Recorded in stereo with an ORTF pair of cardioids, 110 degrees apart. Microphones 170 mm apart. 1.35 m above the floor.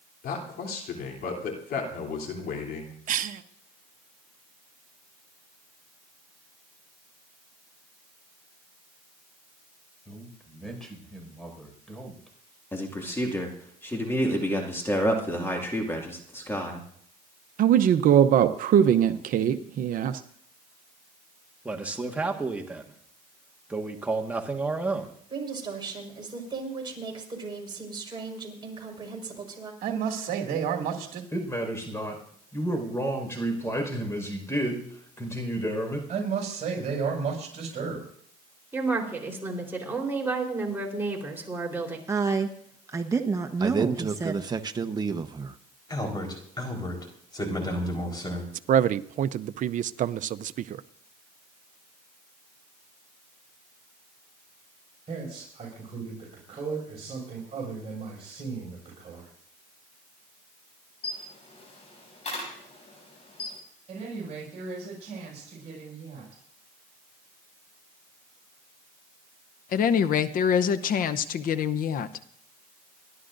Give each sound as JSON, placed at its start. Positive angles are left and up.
{"t": 0.2, "sound": "a man speaking", "azimuth_deg": 65, "distance_m": 3.5}
{"t": 3.1, "sound": "a cough", "azimuth_deg": -55, "distance_m": 1.0}
{"t": 10.1, "sound": "a man speaking", "azimuth_deg": 5, "distance_m": 5.5}
{"t": 12.7, "sound": "a man speaking", "azimuth_deg": 15, "distance_m": 2.5}
{"t": 17.6, "sound": "a woman speaking", "azimuth_deg": -55, "distance_m": 0.8}
{"t": 21.6, "sound": "a man speaking", "azimuth_deg": -10, "distance_m": 1.6}
{"t": 25.3, "sound": "a woman speaking", "azimuth_deg": -30, "distance_m": 5.0}
{"t": 29.8, "sound": "a man speaking", "azimuth_deg": -60, "distance_m": 2.5}
{"t": 31.3, "sound": "a man speaking", "azimuth_deg": 15, "distance_m": 5.0}
{"t": 36.1, "sound": "a man speaking", "azimuth_deg": -45, "distance_m": 7.0}
{"t": 38.7, "sound": "a woman speaking", "azimuth_deg": -15, "distance_m": 4.0}
{"t": 42.1, "sound": "a woman speaking", "azimuth_deg": -20, "distance_m": 1.2}
{"t": 43.6, "sound": "a man speaking", "azimuth_deg": -25, "distance_m": 1.0}
{"t": 45.9, "sound": "a man speaking", "azimuth_deg": 25, "distance_m": 4.5}
{"t": 48.5, "sound": "a man speaking", "azimuth_deg": -50, "distance_m": 0.6}
{"t": 55.1, "sound": "a man speaking", "azimuth_deg": -35, "distance_m": 6.0}
{"t": 61.0, "sound": "a camera shutter", "azimuth_deg": 40, "distance_m": 8.0}
{"t": 63.9, "sound": "a woman speaking", "azimuth_deg": -40, "distance_m": 7.0}
{"t": 69.7, "sound": "a woman speaking", "azimuth_deg": 55, "distance_m": 0.9}